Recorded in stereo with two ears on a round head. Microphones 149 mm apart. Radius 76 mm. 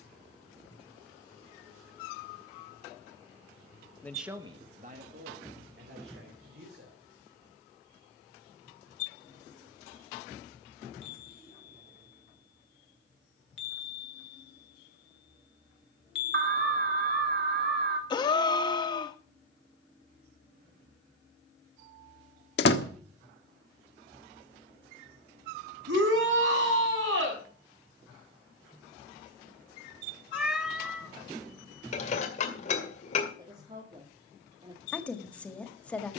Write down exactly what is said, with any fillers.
Then show me thine authority and thy strength to do so. I didn't see it, said I.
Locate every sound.
4.0 s a man speaking: 15° left (ahead or behind), 0.8 m; by 7.0 s 65° right (ahead or behind), 4.5 m
11.0 s a chime: 70° left (ahead or behind), 2.5 m
16.3 s an alarm: 70° right (ahead or behind), 1.9 m
18.1 s a gasp: 30° left (ahead or behind), 1.3 m
22.6 s a door slam: 65° left (ahead or behind), 1.3 m
25.9 s a shout: 80° right, 8 m
30.3 s a cat meowing: 5° right (ahead or behind), 1.5 m
31.9 s dishes clattering: 40° left (ahead or behind), 2.5 m
33.4 s a woman speaking: 25° right (ahead or behind), 2 m
34.9 s a woman speaking: 10° left (ahead or behind), 1.5 m